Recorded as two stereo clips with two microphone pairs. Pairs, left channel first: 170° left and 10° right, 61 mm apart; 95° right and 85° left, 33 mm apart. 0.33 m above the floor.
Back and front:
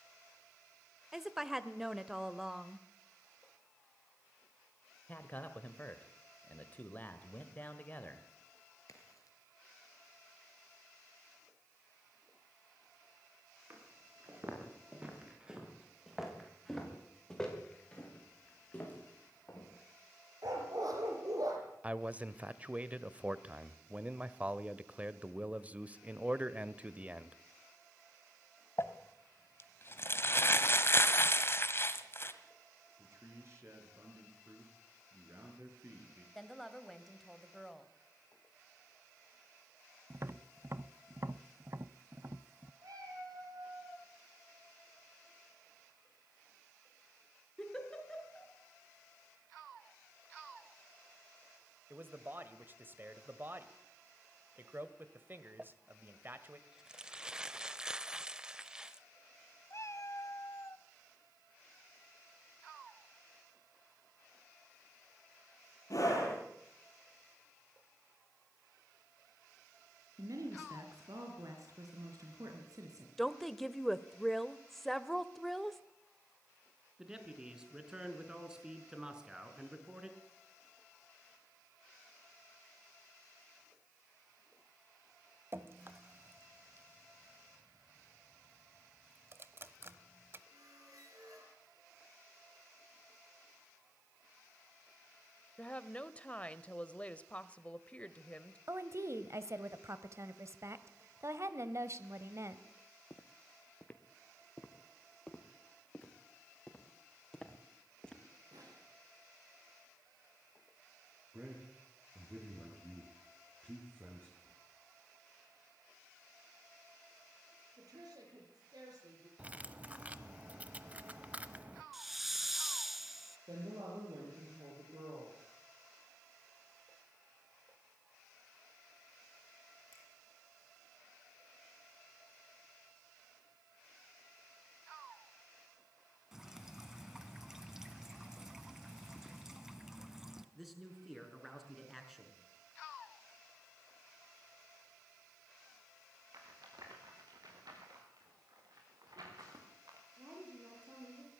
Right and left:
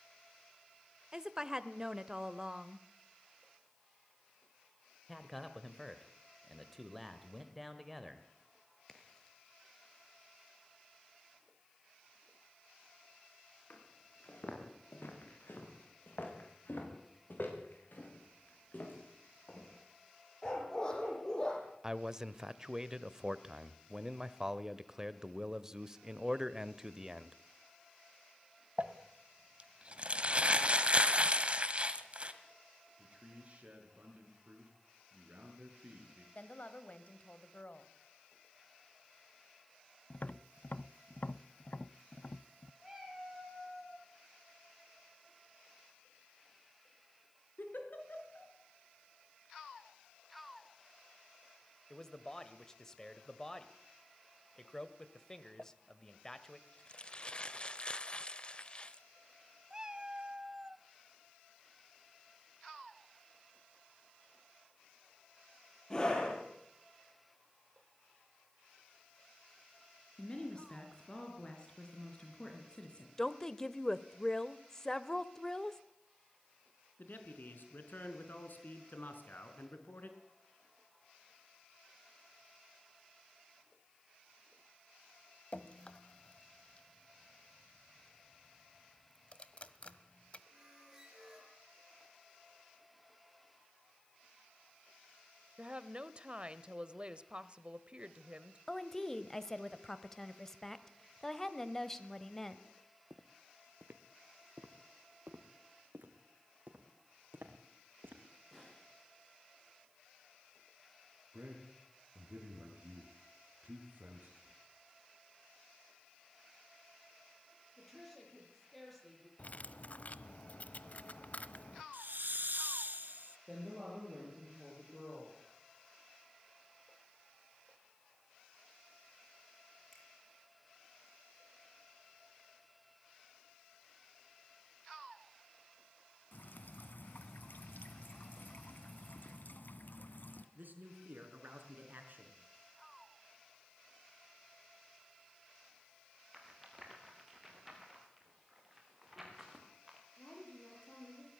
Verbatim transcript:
As if I hadn't known it all along. Tad caught up with him first, and the two lads went down together. I was infatuated aforetime, when in my folly I declared the will of Zeus in order and to the end. The trees shed abundant fruit, and round their feet. Then the lover went and told the girl. It was the body which despaired of the body. It groped with the fingers of the infatuate. In many respects, Bald West was the most important citizen. Don't they give you a thrill? Several thrills? The deputies returned with all speed to Moscow and reported. To have no tie until as late as possible appeared to him. Oh, indeed, I said with a proper tone of respect, though I hadn't a notion what he meant. Fred, I'm getting like you, too fancy. Patricia could scarcely be. Then the lover went and told the girl. This new fear aroused me to action.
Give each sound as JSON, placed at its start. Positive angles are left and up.
{"t": 1.1, "sound": "a woman speaking", "azimuth_deg": 70, "distance_m": 0.9}
{"t": 5.1, "sound": "a man speaking", "azimuth_deg": -175, "distance_m": 1.3}
{"t": 8.9, "sound": "a crack", "azimuth_deg": -160, "distance_m": 4.0}
{"t": 13.7, "sound": "footsteps", "azimuth_deg": -60, "distance_m": 6.5}
{"t": 20.4, "sound": "a dog barking", "azimuth_deg": -25, "distance_m": 5.5}
{"t": 21.8, "sound": "a man speaking", "azimuth_deg": 35, "distance_m": 0.9}
{"t": 28.8, "sound": "crumpling", "azimuth_deg": 135, "distance_m": 1.6}
{"t": 33.0, "sound": "a man speaking", "azimuth_deg": 35, "distance_m": 5.5}
{"t": 36.4, "sound": "a woman speaking", "azimuth_deg": -100, "distance_m": 1.8}
{"t": 40.1, "sound": "tapping", "azimuth_deg": -55, "distance_m": 0.5}
{"t": 42.8, "sound": "a cat meowing", "azimuth_deg": 5, "distance_m": 5.5}
{"t": 47.6, "sound": "a giggle", "azimuth_deg": -110, "distance_m": 4.0}
{"t": 51.9, "sound": "a man speaking", "azimuth_deg": -35, "distance_m": 1.6}
{"t": 55.6, "sound": "crumpling", "azimuth_deg": -80, "distance_m": 0.8}
{"t": 59.7, "sound": "a cat meowing", "azimuth_deg": 150, "distance_m": 1.2}
{"t": 65.9, "sound": "a scream", "azimuth_deg": -160, "distance_m": 9.0}
{"t": 70.2, "sound": "a woman speaking", "azimuth_deg": -35, "distance_m": 4.0}
{"t": 73.2, "sound": "a woman speaking", "azimuth_deg": -110, "distance_m": 0.9}
{"t": 77.0, "sound": "a man speaking", "azimuth_deg": -85, "distance_m": 3.5}
{"t": 85.5, "sound": "dripping", "azimuth_deg": -50, "distance_m": 1.2}
{"t": 90.5, "sound": "a squeak", "azimuth_deg": 10, "distance_m": 4.5}
{"t": 95.6, "sound": "a woman speaking", "azimuth_deg": 120, "distance_m": 1.1}
{"t": 98.7, "sound": "a woman speaking", "azimuth_deg": -20, "distance_m": 1.2}
{"t": 103.1, "sound": "footsteps", "azimuth_deg": 115, "distance_m": 1.4}
{"t": 108.5, "sound": "a snare drum", "azimuth_deg": -15, "distance_m": 8.0}
{"t": 111.3, "sound": "a man speaking", "azimuth_deg": 55, "distance_m": 5.5}
{"t": 117.8, "sound": "a woman speaking", "azimuth_deg": -5, "distance_m": 9.5}
{"t": 119.4, "sound": "cutlery clinking", "azimuth_deg": -70, "distance_m": 0.9}
{"t": 121.9, "sound": "a hiss", "azimuth_deg": 80, "distance_m": 0.8}
{"t": 123.5, "sound": "a woman speaking", "azimuth_deg": -10, "distance_m": 7.0}
{"t": 129.9, "sound": "a finger snap", "azimuth_deg": -165, "distance_m": 9.0}
{"t": 136.3, "sound": "dripping", "azimuth_deg": -90, "distance_m": 1.4}
{"t": 140.6, "sound": "a man speaking", "azimuth_deg": 80, "distance_m": 5.0}
{"t": 146.3, "sound": "a rattle", "azimuth_deg": 5, "distance_m": 5.5}
{"t": 150.2, "sound": "a woman speaking", "azimuth_deg": -70, "distance_m": 7.5}